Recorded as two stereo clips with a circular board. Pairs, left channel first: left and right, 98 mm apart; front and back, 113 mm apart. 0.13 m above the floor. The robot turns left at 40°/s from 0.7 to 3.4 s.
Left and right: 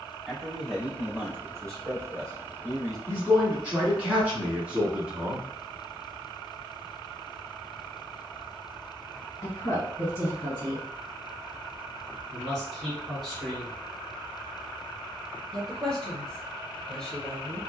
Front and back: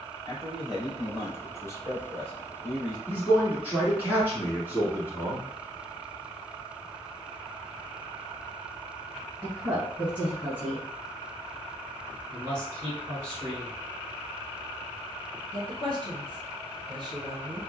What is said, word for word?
Anthony halip mo lunch, which was spread for us. We re- He's going to try to catch me, exulted Tom. I cook with difficulty. We must keep upstream. Get the questions. Does she love you?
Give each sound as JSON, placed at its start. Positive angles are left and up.
{"t": 0.3, "sound": "a man speaking", "azimuth_deg": -10, "distance_m": 1.4}
{"t": 3.1, "sound": "a man speaking", "azimuth_deg": -125, "distance_m": 1.2}
{"t": 9.4, "sound": "a woman speaking", "azimuth_deg": 125, "distance_m": 1.6}
{"t": 12.3, "sound": "a man speaking", "azimuth_deg": 175, "distance_m": 1.3}
{"t": 15.5, "sound": "a woman speaking", "azimuth_deg": 175, "distance_m": 1.6}